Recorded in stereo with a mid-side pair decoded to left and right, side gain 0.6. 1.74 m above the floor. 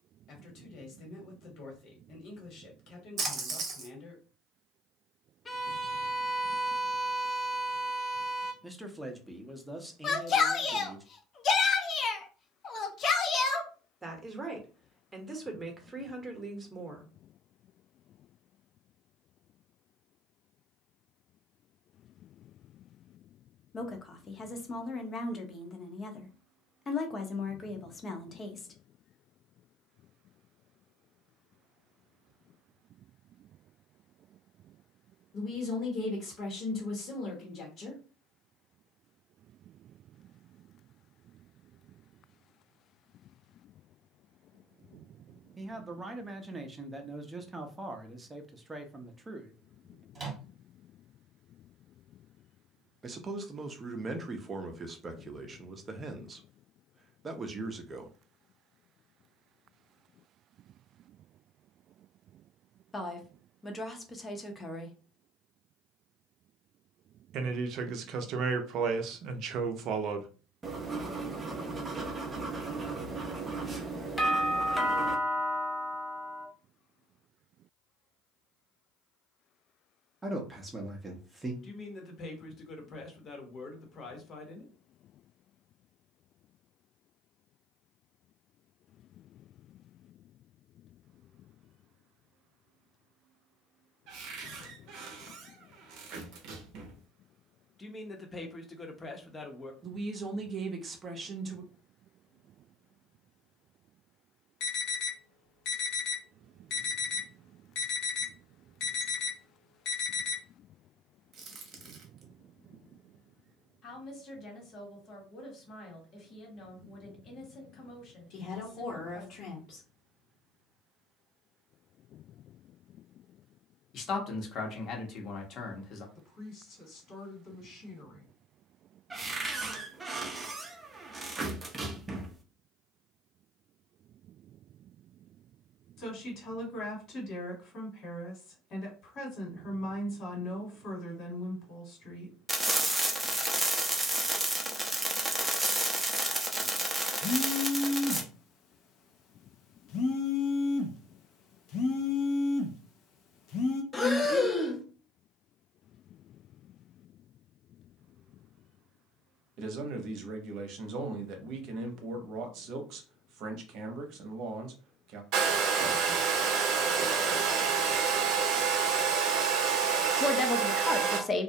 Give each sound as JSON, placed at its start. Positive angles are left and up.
{"t": 0.3, "sound": "a man speaking", "azimuth_deg": 55, "distance_m": 1.3}
{"t": 3.2, "sound": "a splash", "azimuth_deg": -50, "distance_m": 0.8}
{"t": 5.5, "sound": "a violin", "azimuth_deg": 25, "distance_m": 0.5}
{"t": 8.6, "sound": "a man speaking", "azimuth_deg": -5, "distance_m": 0.7}
{"t": 10.0, "sound": "a shout", "azimuth_deg": 50, "distance_m": 0.6}
{"t": 14.0, "sound": "a woman speaking", "azimuth_deg": -20, "distance_m": 0.9}
{"t": 23.7, "sound": "a woman speaking", "azimuth_deg": 35, "distance_m": 0.7}
{"t": 35.3, "sound": "a woman speaking", "azimuth_deg": 45, "distance_m": 1.0}
{"t": 45.6, "sound": "a man speaking", "azimuth_deg": -20, "distance_m": 0.6}
{"t": 50.1, "sound": "a microwave", "azimuth_deg": -25, "distance_m": 1.2}
{"t": 53.0, "sound": "a man speaking", "azimuth_deg": -30, "distance_m": 0.6}
{"t": 62.9, "sound": "a woman speaking", "azimuth_deg": 20, "distance_m": 0.7}
{"t": 67.3, "sound": "a man speaking", "azimuth_deg": -60, "distance_m": 0.5}
{"t": 70.6, "sound": "writing", "azimuth_deg": -25, "distance_m": 0.5}
{"t": 74.2, "sound": "a doorbell", "azimuth_deg": 5, "distance_m": 1.0}
{"t": 80.2, "sound": "a man speaking", "azimuth_deg": -20, "distance_m": 0.6}
{"t": 81.6, "sound": "a man speaking", "azimuth_deg": 45, "distance_m": 0.9}
{"t": 94.1, "sound": "a cupboard door", "azimuth_deg": -65, "distance_m": 0.6}
{"t": 97.8, "sound": "a man speaking", "azimuth_deg": 20, "distance_m": 0.8}
{"t": 99.8, "sound": "a woman speaking", "azimuth_deg": -35, "distance_m": 0.7}
{"t": 104.6, "sound": "an alarm", "azimuth_deg": 70, "distance_m": 1.2}
{"t": 111.3, "sound": "a crack", "azimuth_deg": -50, "distance_m": 0.8}
{"t": 113.8, "sound": "a woman speaking", "azimuth_deg": 50, "distance_m": 1.3}
{"t": 118.3, "sound": "a woman speaking", "azimuth_deg": 65, "distance_m": 1.1}
{"t": 123.9, "sound": "a man speaking", "azimuth_deg": 50, "distance_m": 0.9}
{"t": 126.2, "sound": "a woman speaking", "azimuth_deg": 55, "distance_m": 1.4}
{"t": 129.1, "sound": "a cupboard door", "azimuth_deg": -20, "distance_m": 0.5}
{"t": 136.0, "sound": "a woman speaking", "azimuth_deg": 55, "distance_m": 1.4}
{"t": 142.5, "sound": "frying", "azimuth_deg": -10, "distance_m": 0.6}
{"t": 147.2, "sound": "a phone buzzing", "azimuth_deg": 60, "distance_m": 0.6}
{"t": 153.9, "sound": "breathing", "azimuth_deg": 20, "distance_m": 0.7}
{"t": 159.6, "sound": "a man speaking", "azimuth_deg": -65, "distance_m": 0.7}
{"t": 165.3, "sound": "a hair dryer", "azimuth_deg": -65, "distance_m": 0.6}
{"t": 170.2, "sound": "a woman speaking", "azimuth_deg": 30, "distance_m": 0.5}